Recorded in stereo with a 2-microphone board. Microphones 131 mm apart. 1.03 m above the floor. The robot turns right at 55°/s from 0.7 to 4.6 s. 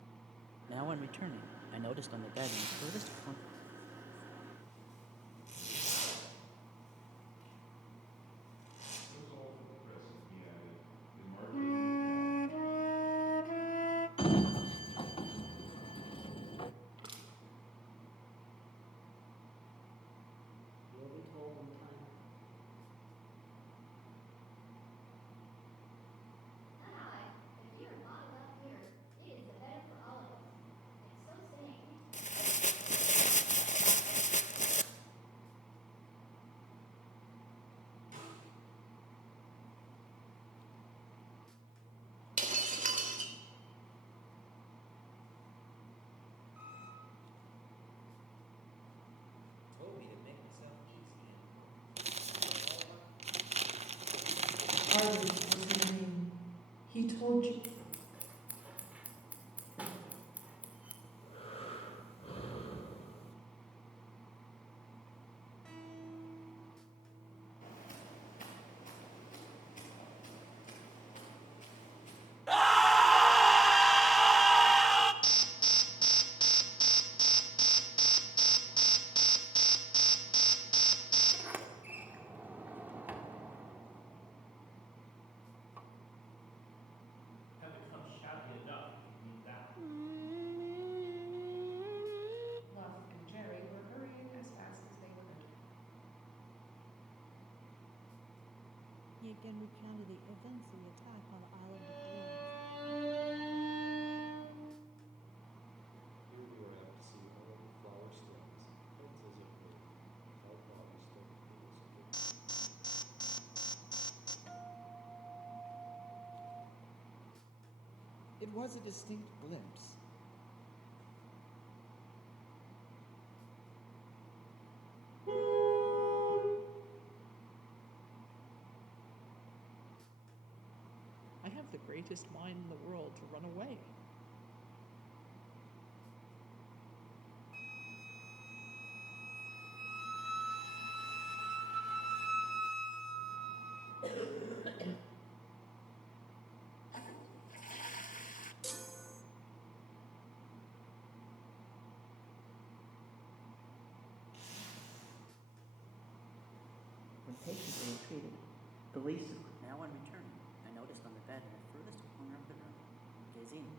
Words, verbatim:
Now when returning, I noticed on the bed in the furthest corner He told you. He again recounted the events of the attack on the island of Here we were apt to see all the flower stems, plains as it were, without bodies still the It was a distinct glimpse. I have the greatest mind in the world to run away. When patiently entreated, the lease now on returning, I noticed on the bed in the furthest corner of the room, Gesine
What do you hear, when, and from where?
0.7 s a man speaking: 135° right, 0.5 m; by 3.4 s 15° left, 0.5 m
2.4 s a zipper: 60° right (ahead or behind), 4 m; by 9.0 s 60° left (ahead or behind), 4 m
9.1 s a man speaking: 70° left (ahead or behind), 8.5 m
11.5 s a flute: 75° left (ahead or behind), 1.0 m
14.2 s a sliding door: 40° left (ahead or behind), 0.7 m
17.0 s crushing: 40° right (ahead or behind), 3.5 m
20.9 s a man speaking: 45° right (ahead or behind), 3.5 m
26.8 s a woman speaking: 25° left (ahead or behind), 5.5 m
32.1 s tearing paper: 65° left (ahead or behind), 0.8 m
38.1 s a snare drum: 75° right (ahead or behind), 6 m
42.4 s breaking glass: 75° right (ahead or behind), 2.5 m
46.6 s a squeak: 15° right (ahead or behind), 6 m
49.7 s a man speaking: 80° right, 4.5 m
52.0 s crumpling: 55° right (ahead or behind), 0.7 m
54.9 s a woman speaking: 75° left (ahead or behind), 5 m
57.6 s scissors: 10° right (ahead or behind), 2.5 m
61.0 s breathing: 45° left (ahead or behind), 2.5 m
65.7 s a guitar: 5° left (ahead or behind), 6.5 m
67.6 s footsteps: 80° left, 6.5 m; by 72.3 s 65° left (ahead or behind), 9 m
72.5 s a scream: centre (ahead or behind), 1.7 m
75.2 s an alarm: 35° left (ahead or behind), 1.7 m
81.3 s a sliding door: 15° right (ahead or behind), 2 m
87.6 s a man speaking: 75° left (ahead or behind), 8 m
89.8 s singing: 20° right (ahead or behind), 0.7 m
92.7 s a woman speaking: 80° left, 6 m
99.2 s a woman speaking: 50° right (ahead or behind), 1.0 m
101.7 s a violin: 5° left (ahead or behind), 8 m
106.3 s a man speaking: 60° right (ahead or behind), 3.5 m
112.1 s an alarm: 35° left (ahead or behind), 0.8 m
114.5 s a guitar: 5° left (ahead or behind), 2.0 m
118.4 s a man speaking: 45° left (ahead or behind), 1.0 m
125.3 s a car horn: 65° right (ahead or behind), 5.5 m
131.4 s a woman speaking: 70° right (ahead or behind), 0.9 m
137.5 s a flute: centre (ahead or behind), 3 m
144.0 s a cough: 45° left (ahead or behind), 1.0 m
146.9 s a toilet flushing: 80° left, 0.8 m
148.6 s a chime: centre (ahead or behind), 1.3 m
154.3 s a zipper: 55° left (ahead or behind), 8.5 m
157.3 s a man speaking: 10° right (ahead or behind), 2 m
159.6 s a man speaking: 15° right (ahead or behind), 2.5 m